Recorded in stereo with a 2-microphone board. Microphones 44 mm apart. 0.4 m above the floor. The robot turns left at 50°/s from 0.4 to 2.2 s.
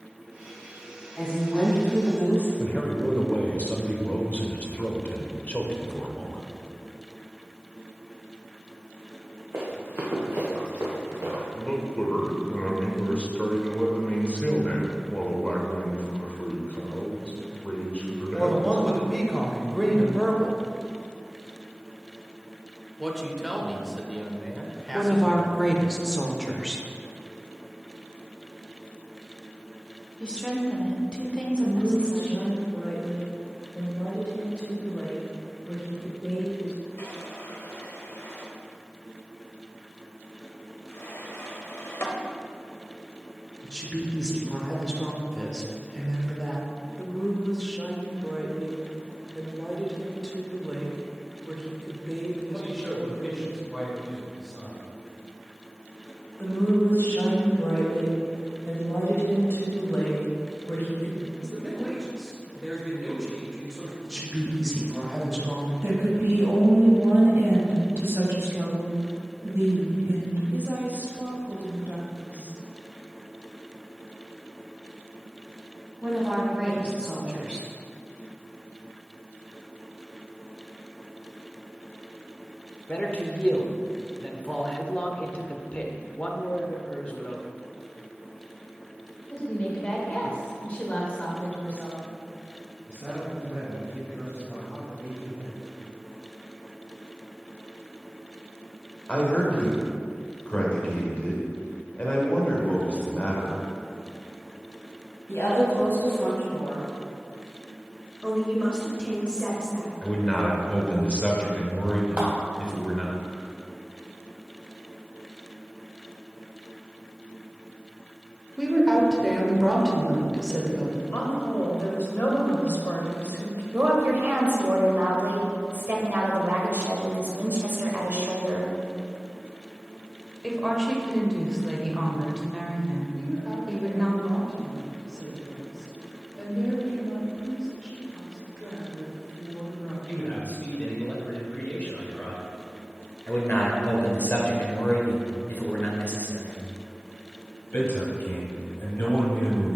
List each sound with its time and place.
1.2 s a woman speaking: 160° left, 2.5 m; by 2.5 s 110° left, 2.5 m
2.6 s a man speaking: 35° left (ahead or behind), 1.0 m
9.5 s running footsteps: 60° right (ahead or behind), 2 m; by 11.4 s 70° right (ahead or behind), 3.5 m
11.6 s a man speaking: 30° left (ahead or behind), 1.1 m
18.3 s a man speaking: 5° left (ahead or behind), 1.3 m
23.0 s a man speaking: 10° right (ahead or behind), 0.9 m
24.9 s a woman speaking: 15° left (ahead or behind), 0.8 m
30.2 s a woman speaking: 20° left (ahead or behind), 1.1 m
31.6 s a woman speaking: 40° left (ahead or behind), 1.7 m
37.0 s a drawer: 60° left (ahead or behind), 0.9 m
43.6 s a woman speaking: 15° left (ahead or behind), 0.9 m
47.0 s a woman speaking: 10° left (ahead or behind), 1.1 m
52.5 s a man speaking: 5° right (ahead or behind), 1.6 m
56.4 s a woman speaking: 60° left (ahead or behind), 2.5 m
61.4 s a man speaking: 15° right (ahead or behind), 1.2 m
64.0 s a woman speaking: 15° right (ahead or behind), 1.7 m
65.8 s a woman speaking: 65° right (ahead or behind), 2 m
70.5 s a woman speaking: 45° right (ahead or behind), 1.5 m
76.0 s a woman speaking: 25° right (ahead or behind), 2.5 m
82.9 s a man speaking: 25° left (ahead or behind), 0.8 m
89.3 s a woman speaking: 30° left (ahead or behind), 1.6 m
92.9 s a man speaking: 40° right (ahead or behind), 2 m
99.1 s a man speaking: 30° left (ahead or behind), 1.6 m
105.3 s a woman speaking: 60° left (ahead or behind), 2.5 m
108.2 s a woman speaking: 20° right (ahead or behind), 1.7 m
110.0 s a man speaking: 25° left (ahead or behind), 1.4 m
112.2 s a clap: 30° right (ahead or behind), 2 m
118.6 s a woman speaking: centre (ahead or behind), 1.3 m
121.1 s a woman speaking: 50° left (ahead or behind), 1.4 m
123.7 s a woman speaking: 50° right (ahead or behind), 1.4 m
130.4 s a woman speaking: 15° right (ahead or behind), 1.2 m
133.1 s a woman speaking: 10° right (ahead or behind), 1.7 m
140.1 s a man speaking: 35° left (ahead or behind), 1.9 m
143.3 s a man speaking: 40° left (ahead or behind), 1.4 m
147.7 s a man speaking: 60° left (ahead or behind), 2 m